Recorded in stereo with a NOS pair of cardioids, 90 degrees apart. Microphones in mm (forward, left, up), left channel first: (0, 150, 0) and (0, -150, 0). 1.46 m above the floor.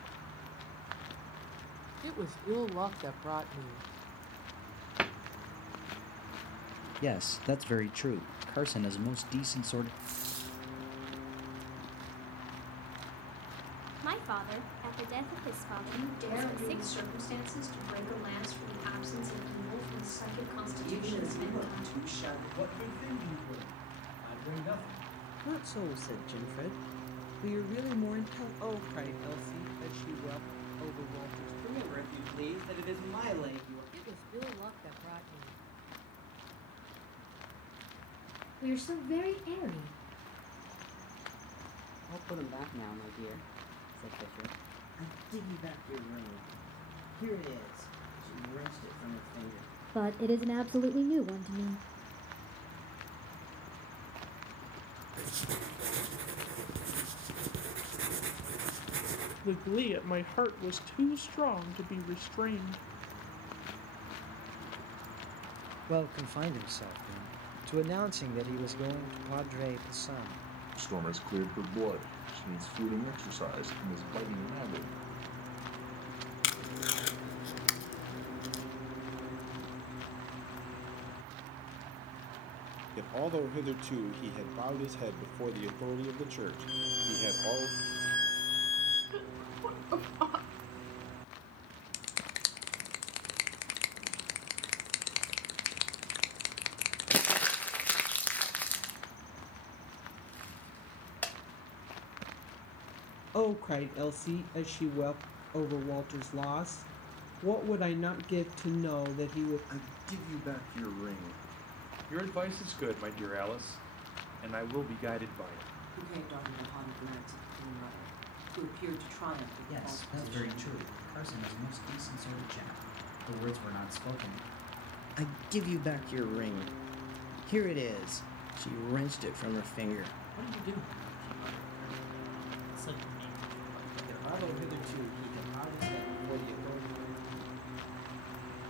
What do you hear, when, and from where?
2.0 s a woman speaking: 15° right, 1.0 m
5.0 s a cupboard door: 5° right, 0.6 m
7.0 s a man speaking: 30° left, 0.6 m
10.0 s a dropped coin: 50° right, 3 m
14.0 s a woman speaking: 65° right, 1.1 m
15.9 s a woman speaking: 65° left, 5 m
20.8 s a woman speaking: 70° right, 3.5 m
22.5 s a man speaking: 60° left, 5.5 m
25.4 s a woman speaking: 35° left, 1.0 m
28.6 s a woman speaking: 5° left, 1.1 m
31.6 s a man speaking: 50° right, 3 m
33.9 s a woman speaking: 30° right, 1.3 m
38.6 s a woman speaking: 30° left, 1.3 m
42.1 s a man speaking: 15° left, 1.8 m
45.0 s a man speaking: 40° left, 2 m
50.0 s a woman speaking: 5° right, 0.6 m
55.2 s writing: 45° right, 1.1 m
59.4 s a woman speaking: 30° left, 0.9 m
65.9 s a man speaking: 35° right, 0.5 m
70.8 s a man speaking: 20° right, 1.4 m
76.4 s tape being pulled: 45° left, 0.6 m
83.0 s a man speaking: 25° right, 0.8 m
86.7 s a violin: 50° left, 3.5 m
89.1 s laughter: 65° right, 1.2 m
91.9 s a finger snap: 55° left, 0.6 m
97.1 s crumpling: 5° left, 1.2 m
103.3 s a woman speaking: 20° left, 0.7 m
109.7 s a man speaking: 10° left, 2.5 m
112.1 s a man speaking: 5° right, 2 m
116.0 s a woman speaking: 70° right, 3.5 m
119.7 s a man speaking: 50° left, 5 m
125.2 s a man speaking: 30° left, 1.1 m
130.4 s a man speaking: 50° left, 2 m
134.1 s a man speaking: 55° right, 1.5 m
135.8 s a guitar: 55° left, 6 m